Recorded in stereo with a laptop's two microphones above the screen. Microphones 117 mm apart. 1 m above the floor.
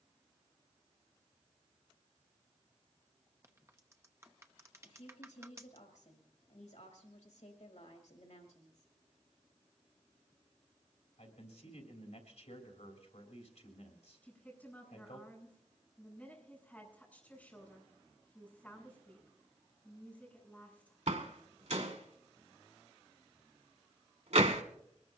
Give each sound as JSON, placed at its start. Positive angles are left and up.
{"t": 3.4, "sound": "a crack", "side_deg": -25, "distance_m": 0.9}
{"t": 4.8, "sound": "a woman speaking", "side_deg": 75, "distance_m": 2.5}
{"t": 11.2, "sound": "a man speaking", "side_deg": 75, "distance_m": 3.5}
{"t": 14.2, "sound": "a woman speaking", "side_deg": 10, "distance_m": 7.5}
{"t": 21.1, "sound": "a door slam", "side_deg": -75, "distance_m": 1.8}